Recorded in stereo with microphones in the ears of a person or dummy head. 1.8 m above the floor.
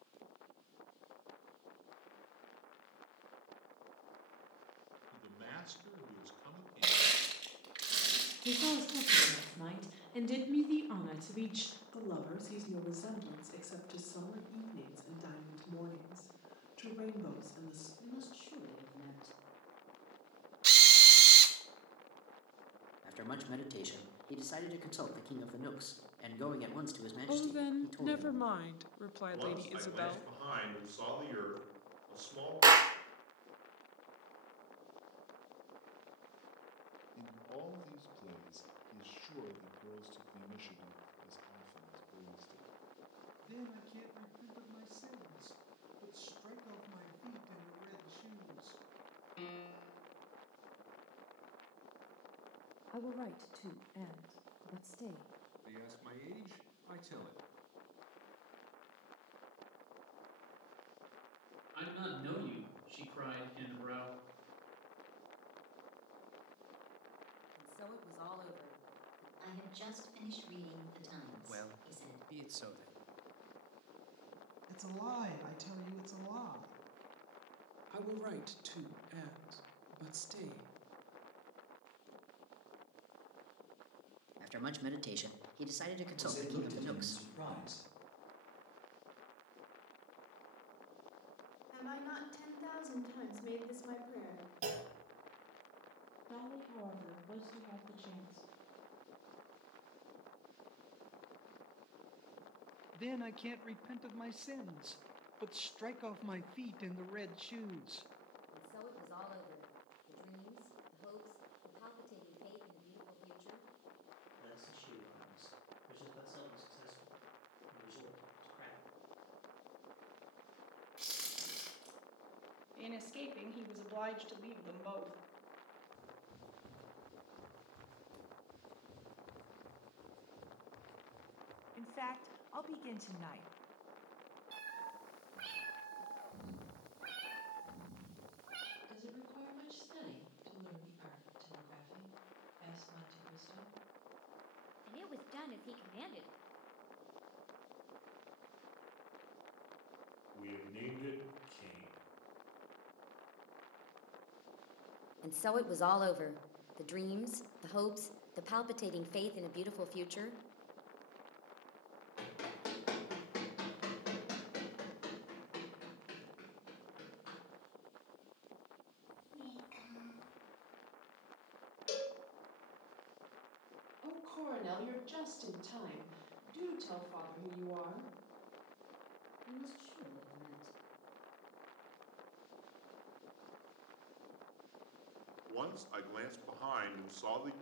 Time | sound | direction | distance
5.1 | a man speaking | 70° right (ahead or behind) | 1.7 m
6.8 | crushing | 25° right (ahead or behind) | 2.5 m
8.4 | a woman speaking | centre (ahead or behind) | 1.7 m
11.9 | a woman speaking | 60° left (ahead or behind) | 4 m
18.0 | a woman speaking | 35° left (ahead or behind) | 3 m
20.6 | a drill | 55° right (ahead or behind) | 0.9 m
23.0 | a man speaking | 25° left (ahead or behind) | 1.4 m
27.3 | a woman speaking | 70° left (ahead or behind) | 0.7 m
29.3 | a man speaking | 45° right (ahead or behind) | 5 m
32.6 | a clap | 15° right (ahead or behind) | 0.8 m
37.2 | a man speaking | 45° left (ahead or behind) | 1.9 m
43.4 | a man speaking | 20° right (ahead or behind) | 3 m
49.4 | a piano | 35° left (ahead or behind) | 1.3 m
52.9 | a woman speaking | 15° left (ahead or behind) | 0.5 m
55.6 | a man speaking | 55° right (ahead or behind) | 1.4 m
61.7 | a man speaking | 50° right (ahead or behind) | 3.5 m
67.6 | a woman speaking | 60° left (ahead or behind) | 1.9 m
69.4 | a woman speaking | 30° right (ahead or behind) | 4.5 m
71.5 | a man speaking | 80° right | 0.8 m
74.7 | a woman speaking | 80° right | 1.6 m
77.9 | a woman speaking | 65° right (ahead or behind) | 1.2 m
84.4 | a man speaking | 65° right (ahead or behind) | 1.2 m
86.2 | a man speaking | 60° left (ahead or behind) | 7 m
91.7 | a woman speaking | 50° left (ahead or behind) | 5 m
94.6 | a clunk | 40° right (ahead or behind) | 2.5 m
96.3 | a woman speaking | 10° left (ahead or behind) | 2.5 m
102.9 | a man speaking | centre (ahead or behind) | 0.5 m
108.5 | a woman speaking | 80° left | 1.5 m
114.4 | a man speaking | 25° left (ahead or behind) | 6.5 m
121.0 | a crack | centre (ahead or behind) | 4.5 m
122.8 | a woman speaking | centre (ahead or behind) | 3 m
125.9 | footsteps | 5° right (ahead or behind) | 3.5 m
131.8 | a woman speaking | 15° left (ahead or behind) | 0.6 m
134.5 | a cat meowing | 55° right (ahead or behind) | 2.0 m
138.9 | a woman speaking | 15° right (ahead or behind) | 6.5 m
144.9 | a woman speaking | 5° left (ahead or behind) | 0.7 m
150.3 | a man speaking | 40° left (ahead or behind) | 4.5 m
155.2 | a woman speaking | 45° left (ahead or behind) | 0.6 m
162.2 | running footsteps | 55° left (ahead or behind) | 4 m
169.1 | a child speaking | 15° left (ahead or behind) | 3.5 m
171.9 | a cowbell | 60° left (ahead or behind) | 1.8 m
174.0 | a woman speaking | 20° right (ahead or behind) | 7.5 m
179.4 | a woman speaking | 80° left | 7 m
185.5 | a man speaking | 60° right (ahead or behind) | 1.1 m